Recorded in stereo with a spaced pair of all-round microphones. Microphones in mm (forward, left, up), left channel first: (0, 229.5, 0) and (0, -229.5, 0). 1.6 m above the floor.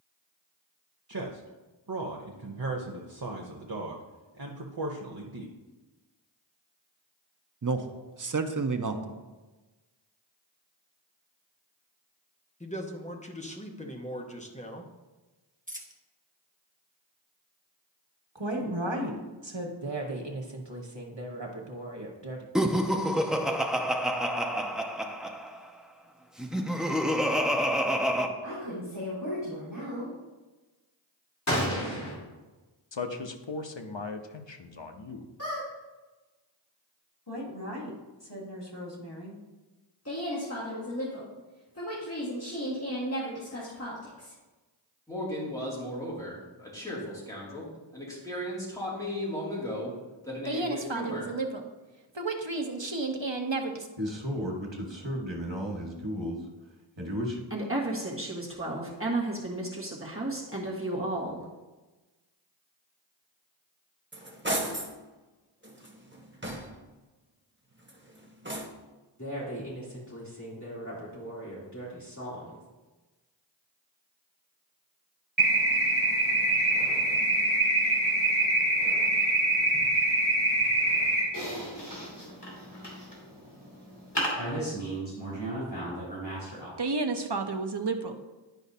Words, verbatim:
Chest, broad in comparison to the size of the dog, and proportionately deep. No, certainly not. He doesn't want you to sleep anymore just now. Quite right, said There they innocently sing their repertory of dirty. I couldn't say a word to him now. Such as forcing my attentions on you. Quite right, said Nurse Rosemary. Diana's father was a liberal, for which reason she and Anne never discussed politics. Morgan was, moreover, a cheerful scoundrel, and experience taught me long ago that an Diana's father was a liberal, for which reason she and Anne never discussed his sword, which had served him in all his duels, and to which... And ever since she was twelve, Emma has been mistress of the house and of you all. There they innocently sing their repertory of dirty songs. By this means, Morgiana found that her master... Diana's father was a liberal,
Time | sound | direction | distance
1.1 | a man speaking | 50° right (ahead or behind) | 0.7 m
7.6 | a man speaking | 45° right (ahead or behind) | 0.5 m
12.6 | a man speaking | 15° left (ahead or behind) | 0.8 m
15.7 | a dropped coin | 15° right (ahead or behind) | 0.9 m
18.4 | a woman speaking | 70° right (ahead or behind) | 1.3 m
19.8 | a woman speaking | 65° right (ahead or behind) | 1.1 m
22.6 | laughter | centre (ahead or behind) | 0.6 m
28.4 | a woman speaking | 65° left (ahead or behind) | 3 m
31.5 | a gunshot | 35° left (ahead or behind) | 2 m
32.9 | a man speaking | 70° left (ahead or behind) | 0.7 m
35.4 | a squeak | 30° left (ahead or behind) | 3.5 m
37.3 | a woman speaking | 60° left (ahead or behind) | 2 m
40.0 | a woman speaking | 30° left (ahead or behind) | 1.7 m
45.1 | a man speaking | 5° left (ahead or behind) | 2.5 m
50.5 | a woman speaking | 70° right (ahead or behind) | 0.9 m
54.0 | a man speaking | 70° right (ahead or behind) | 1.3 m
57.5 | a woman speaking | 30° right (ahead or behind) | 1.5 m
64.1 | cutlery clinking | 25° right (ahead or behind) | 1.0 m
69.2 | a woman speaking | 40° left (ahead or behind) | 3 m
75.4 | an alarm | 20° right (ahead or behind) | 2 m
81.3 | typing on a keyboard | 60° left (ahead or behind) | 2.5 m
84.4 | a man speaking | 80° left | 3 m
86.8 | a woman speaking | 60° right (ahead or behind) | 0.6 m